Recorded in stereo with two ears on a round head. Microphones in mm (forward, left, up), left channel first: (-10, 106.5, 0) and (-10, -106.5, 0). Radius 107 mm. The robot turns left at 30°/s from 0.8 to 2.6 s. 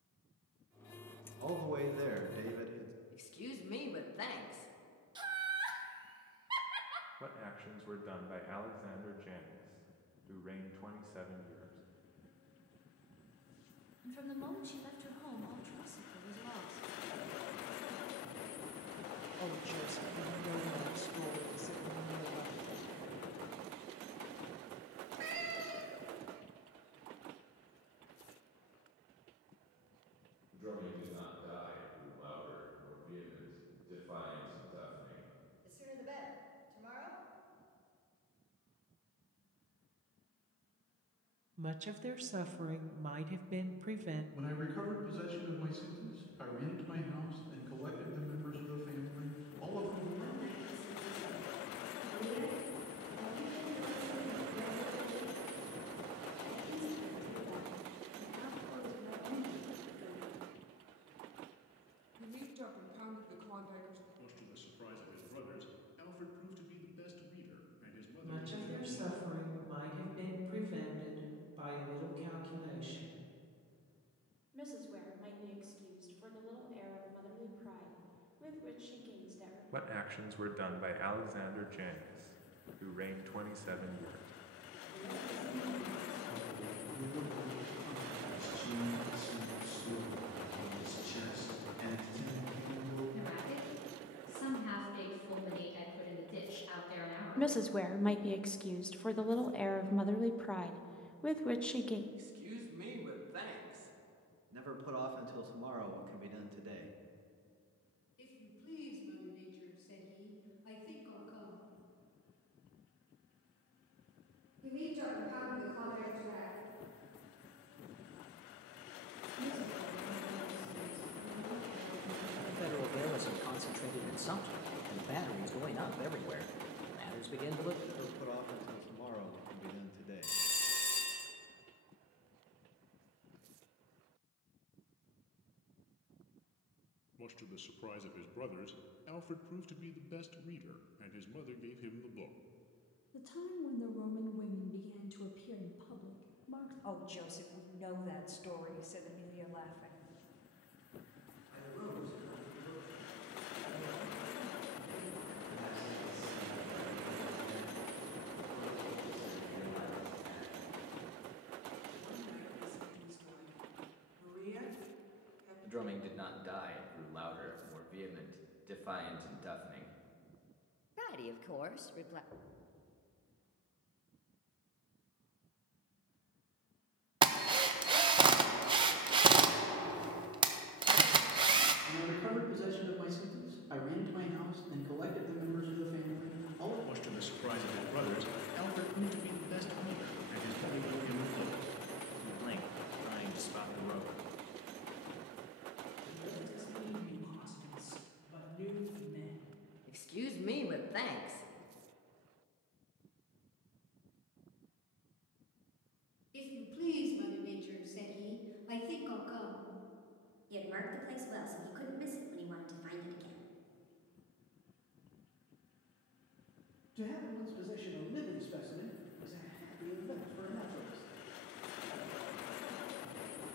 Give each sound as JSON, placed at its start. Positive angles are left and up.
{"t": 1.4, "sound": "a man speaking", "azimuth_deg": -45, "distance_m": 1.0}
{"t": 3.1, "sound": "a woman speaking", "side_deg": 70, "distance_m": 1.5}
{"t": 5.2, "sound": "laughter", "side_deg": -20, "distance_m": 1.1}
{"t": 7.2, "sound": "a man speaking", "side_deg": -5, "distance_m": 0.9}
{"t": 14.0, "sound": "a woman speaking", "side_deg": 10, "distance_m": 1.0}
{"t": 19.4, "sound": "a woman speaking", "side_deg": 30, "distance_m": 1.0}
{"t": 24.9, "sound": "a cat meowing", "side_deg": -55, "distance_m": 1.3}
{"t": 30.5, "sound": "a man speaking", "side_deg": -25, "distance_m": 4.5}
{"t": 35.6, "sound": "a woman speaking", "side_deg": -35, "distance_m": 5.0}
{"t": 41.6, "sound": "a woman speaking", "side_deg": -30, "distance_m": 0.5}
{"t": 44.3, "sound": "a man speaking", "side_deg": 0, "distance_m": 4.0}
{"t": 50.1, "sound": "a woman speaking", "side_deg": 0, "distance_m": 4.5}
{"t": 56.5, "sound": "a woman speaking", "side_deg": -50, "distance_m": 1.8}
{"t": 62.2, "sound": "a woman speaking", "side_deg": -25, "distance_m": 1.4}
{"t": 64.2, "sound": "a man speaking", "side_deg": 50, "distance_m": 2.0}
{"t": 68.2, "sound": "a woman speaking", "side_deg": -25, "distance_m": 4.0}
{"t": 74.5, "sound": "a woman speaking", "side_deg": -5, "distance_m": 4.0}
{"t": 79.7, "sound": "a man speaking", "side_deg": -40, "distance_m": 0.6}
{"t": 84.9, "sound": "a woman speaking", "side_deg": 20, "distance_m": 4.5}
{"t": 86.3, "sound": "a man speaking", "side_deg": 15, "distance_m": 3.0}
{"t": 88.3, "sound": "a man speaking", "side_deg": 80, "distance_m": 4.5}
{"t": 93.1, "sound": "a woman speaking", "side_deg": 70, "distance_m": 1.9}
{"t": 97.4, "sound": "a woman speaking", "side_deg": 5, "distance_m": 0.7}
{"t": 102.1, "sound": "a woman speaking", "side_deg": -70, "distance_m": 1.9}
{"t": 104.5, "sound": "a man speaking", "side_deg": -65, "distance_m": 1.2}
{"t": 108.2, "sound": "a woman speaking", "side_deg": 65, "distance_m": 3.5}
{"t": 114.6, "sound": "a woman speaking", "side_deg": -35, "distance_m": 4.0}
{"t": 119.4, "sound": "a woman speaking", "side_deg": -45, "distance_m": 2.0}
{"t": 122.4, "sound": "a man speaking", "side_deg": 10, "distance_m": 0.7}
{"t": 127.8, "sound": "a man speaking", "side_deg": 30, "distance_m": 0.8}
{"t": 130.2, "sound": "a bell", "side_deg": 10, "distance_m": 2.0}
{"t": 137.2, "sound": "a man speaking", "side_deg": 30, "distance_m": 0.6}
{"t": 143.1, "sound": "a woman speaking", "side_deg": 55, "distance_m": 0.7}
{"t": 146.8, "sound": "a woman speaking", "side_deg": 30, "distance_m": 1.4}
{"t": 151.5, "sound": "a man speaking", "side_deg": 65, "distance_m": 4.5}
{"t": 155.5, "sound": "a man speaking", "side_deg": 40, "distance_m": 2.5}
{"t": 162.0, "sound": "a woman speaking", "side_deg": -80, "distance_m": 3.0}
{"t": 165.6, "sound": "a man speaking", "side_deg": -5, "distance_m": 1.3}
{"t": 171.0, "sound": "a woman speaking", "side_deg": 30, "distance_m": 0.6}
{"t": 172.3, "sound": "a thud", "side_deg": 0, "distance_m": 1.6}
{"t": 177.2, "sound": "a drill", "side_deg": -20, "distance_m": 0.6}
{"t": 181.8, "sound": "a man speaking", "side_deg": -20, "distance_m": 3.0}
{"t": 186.8, "sound": "a man speaking", "side_deg": 50, "distance_m": 1.2}
{"t": 192.2, "sound": "a man speaking", "side_deg": 65, "distance_m": 1.0}
{"t": 196.0, "sound": "a woman speaking", "side_deg": 45, "distance_m": 3.0}
{"t": 199.9, "sound": "a woman speaking", "side_deg": 40, "distance_m": 0.7}
{"t": 206.3, "sound": "a woman speaking", "side_deg": 40, "distance_m": 3.0}
{"t": 210.5, "sound": "a woman speaking", "side_deg": -75, "distance_m": 2.5}
{"t": 216.9, "sound": "a man speaking", "side_deg": 25, "distance_m": 2.5}